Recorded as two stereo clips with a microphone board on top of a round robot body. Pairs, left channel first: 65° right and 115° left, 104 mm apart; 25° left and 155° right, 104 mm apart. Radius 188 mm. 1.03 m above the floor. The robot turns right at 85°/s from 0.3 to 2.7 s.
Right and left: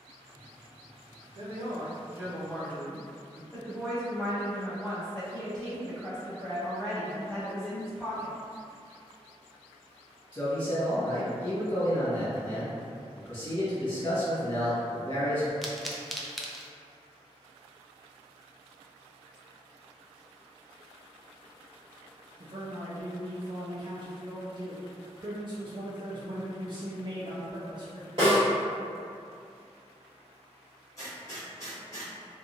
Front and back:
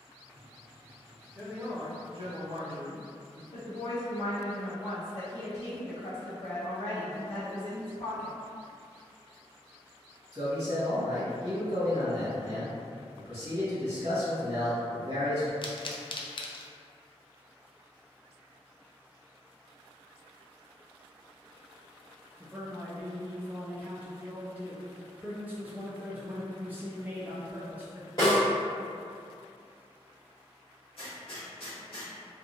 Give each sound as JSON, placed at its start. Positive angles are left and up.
{"t": 1.4, "sound": "a man speaking", "azimuth_deg": 110, "distance_m": 0.8}
{"t": 3.5, "sound": "a woman speaking", "azimuth_deg": 15, "distance_m": 1.0}
{"t": 10.3, "sound": "a man speaking", "azimuth_deg": -115, "distance_m": 1.4}
{"t": 15.6, "sound": "a pop", "azimuth_deg": 25, "distance_m": 0.6}
{"t": 22.4, "sound": "a man speaking", "azimuth_deg": 135, "distance_m": 0.6}
{"t": 28.2, "sound": "a snare drum", "azimuth_deg": 70, "distance_m": 0.7}
{"t": 31.0, "sound": "a gunshot", "azimuth_deg": -10, "distance_m": 1.0}